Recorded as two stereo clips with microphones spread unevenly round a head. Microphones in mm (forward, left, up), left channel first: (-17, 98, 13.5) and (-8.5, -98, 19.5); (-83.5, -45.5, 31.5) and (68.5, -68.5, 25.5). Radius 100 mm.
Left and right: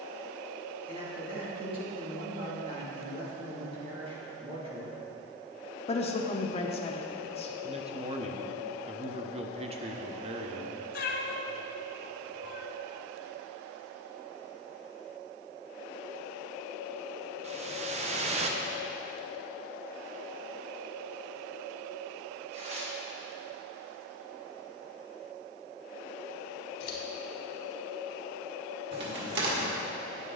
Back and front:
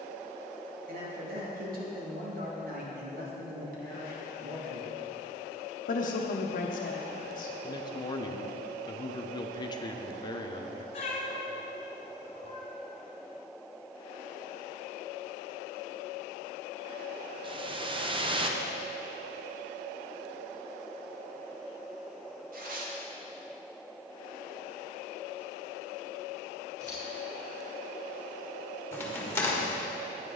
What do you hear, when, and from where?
0.9 s a man speaking: 25° right, 2.5 m
5.9 s a woman speaking: 145° left, 0.7 m
7.6 s a man speaking: 135° right, 0.8 m
10.9 s a cat meowing: 115° left, 1.9 m
17.4 s a whoosh: 45° right, 0.8 m
22.5 s tearing paper: 30° right, 1.4 m
26.8 s scissors: 65° left, 3 m
28.9 s a crack: 115° right, 1.9 m